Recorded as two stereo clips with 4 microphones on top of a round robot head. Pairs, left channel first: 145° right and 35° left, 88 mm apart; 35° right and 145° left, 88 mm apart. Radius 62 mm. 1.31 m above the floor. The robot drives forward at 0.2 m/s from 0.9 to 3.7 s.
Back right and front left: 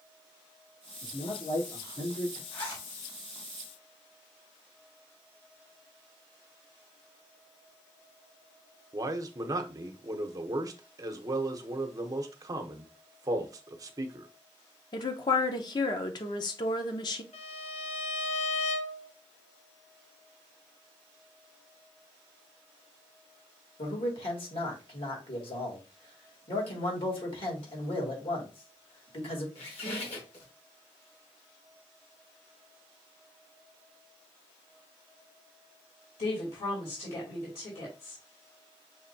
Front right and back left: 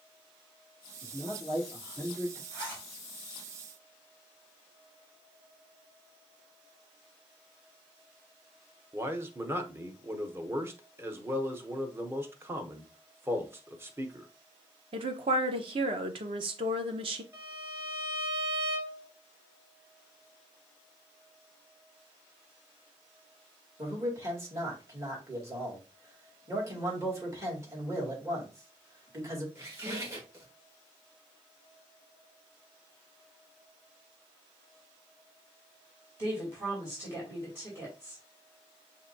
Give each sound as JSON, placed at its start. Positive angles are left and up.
{"t": 1.0, "sound": "a man speaking", "azimuth_deg": -150, "distance_m": 2.5}
{"t": 2.5, "sound": "a zipper", "azimuth_deg": -170, "distance_m": 2.5}
{"t": 8.9, "sound": "a man speaking", "azimuth_deg": 85, "distance_m": 0.8}
{"t": 14.9, "sound": "a woman speaking", "azimuth_deg": 175, "distance_m": 0.7}
{"t": 17.3, "sound": "a violin", "azimuth_deg": -150, "distance_m": 1.0}
{"t": 23.8, "sound": "a man speaking", "azimuth_deg": -155, "distance_m": 2.0}
{"t": 29.6, "sound": "a squeak", "azimuth_deg": -155, "distance_m": 1.5}
{"t": 36.2, "sound": "a woman speaking", "azimuth_deg": -150, "distance_m": 2.5}